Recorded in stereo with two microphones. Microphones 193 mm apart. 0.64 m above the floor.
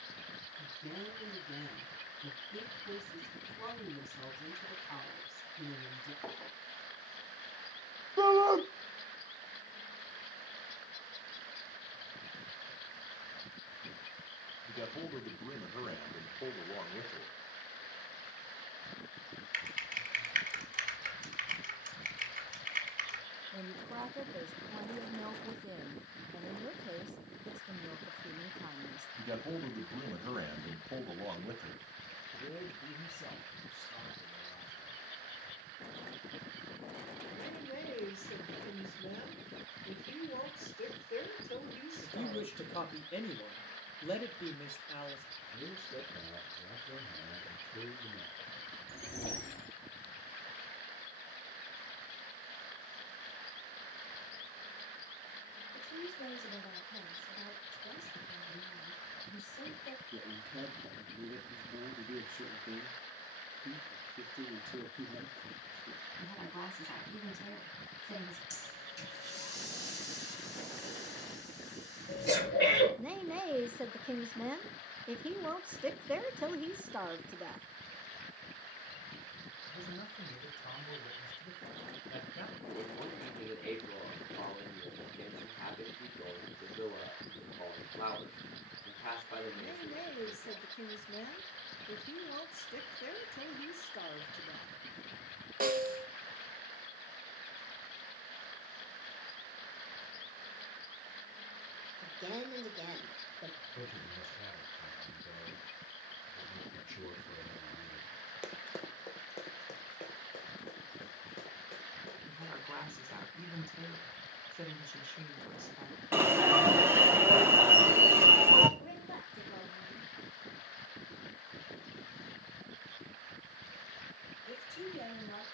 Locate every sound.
0.6 s a woman speaking: 15° left (ahead or behind), 5 m
6.2 s a clink: 5° left (ahead or behind), 0.6 m
8.2 s a shout: 20° right (ahead or behind), 0.6 m
14.7 s a man speaking: 20° left (ahead or behind), 1.6 m
19.5 s typing on a keyboard: 45° right (ahead or behind), 1.6 m
23.5 s a woman speaking: 20° right (ahead or behind), 0.5 m
29.2 s a man speaking: 20° right (ahead or behind), 1.2 m
32.3 s a man speaking: 40° left (ahead or behind), 5 m
37.3 s a woman speaking: 55° left (ahead or behind), 2.5 m
42.0 s a woman speaking: 30° left (ahead or behind), 1.0 m
45.5 s a man speaking: 15° left (ahead or behind), 6 m
48.9 s a whoosh: 50° left (ahead or behind), 3 m
55.7 s a woman speaking: 65° left (ahead or behind), 3 m
60.1 s a man speaking: 25° right (ahead or behind), 1.2 m
66.2 s a woman speaking: 20° left (ahead or behind), 5.5 m
68.5 s breathing: 65° left (ahead or behind), 3 m
73.0 s a woman speaking: 5° right (ahead or behind), 0.7 m
79.7 s a man speaking: 75° left (ahead or behind), 2.5 m
82.7 s a man speaking: 50° left (ahead or behind), 6.5 m
89.5 s a woman speaking: 55° left (ahead or behind), 1.2 m
95.6 s a snare drum: 50° right (ahead or behind), 0.6 m
102.0 s a woman speaking: 25° right (ahead or behind), 1.5 m
103.8 s a man speaking: 50° left (ahead or behind), 3 m
108.4 s running footsteps: 5° right (ahead or behind), 0.8 m; by 113.2 s 55° left (ahead or behind), 5.5 m
112.2 s a woman speaking: 10° right (ahead or behind), 2 m
116.1 s an alarm: 15° right (ahead or behind), 0.6 m
118.8 s a woman speaking: 65° left (ahead or behind), 2.5 m
124.5 s a woman speaking: 55° left (ahead or behind), 3.5 m